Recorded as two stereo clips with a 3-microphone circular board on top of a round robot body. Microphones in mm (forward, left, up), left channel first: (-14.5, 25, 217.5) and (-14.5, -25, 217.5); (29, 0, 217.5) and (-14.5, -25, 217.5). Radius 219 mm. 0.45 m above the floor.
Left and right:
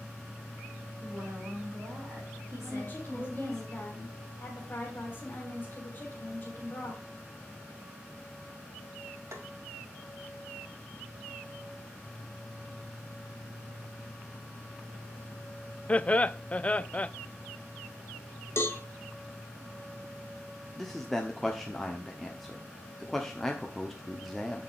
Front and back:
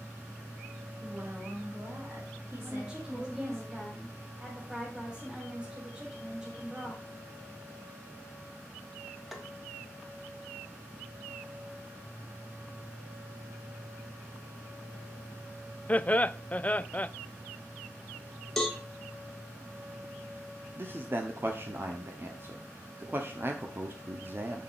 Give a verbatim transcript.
Wow, I'm glad. He when said, the chickens again is done, add the fried rice and onions to the chicken and chicken broth. This is then the question I am to answer, the question I propose to examine.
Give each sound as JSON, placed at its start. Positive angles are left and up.
{"t": 1.0, "sound": "a woman speaking", "azimuth_deg": -110, "distance_m": 7.0}
{"t": 2.6, "sound": "a woman speaking", "azimuth_deg": 140, "distance_m": 3.5}
{"t": 9.3, "sound": "tapping", "azimuth_deg": -65, "distance_m": 1.6}
{"t": 15.9, "sound": "laughter", "azimuth_deg": 55, "distance_m": 0.7}
{"t": 18.6, "sound": "a cowbell", "azimuth_deg": 115, "distance_m": 1.7}
{"t": 20.8, "sound": "a man speaking", "azimuth_deg": 175, "distance_m": 1.4}